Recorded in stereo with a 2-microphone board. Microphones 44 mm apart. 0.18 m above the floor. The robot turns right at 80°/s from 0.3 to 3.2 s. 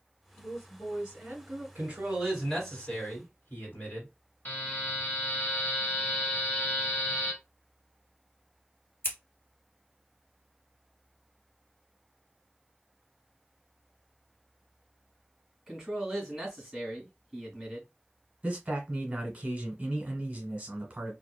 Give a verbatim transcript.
Both boys and girls. Control is necessary, he admitted. Control is necessary, he admitted. This fact need not occasion any uneasiness on the part of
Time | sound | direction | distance
0.4 | a woman speaking | 160° left | 1.9 m
1.8 | a man speaking | 60° right | 1.8 m
4.5 | a buzzer | 45° left (ahead or behind) | 2 m
9.0 | scissors | 70° left (ahead or behind) | 1.2 m
15.7 | a man speaking | centre (ahead or behind) | 1.6 m
18.4 | a man speaking | 20° right (ahead or behind) | 1.3 m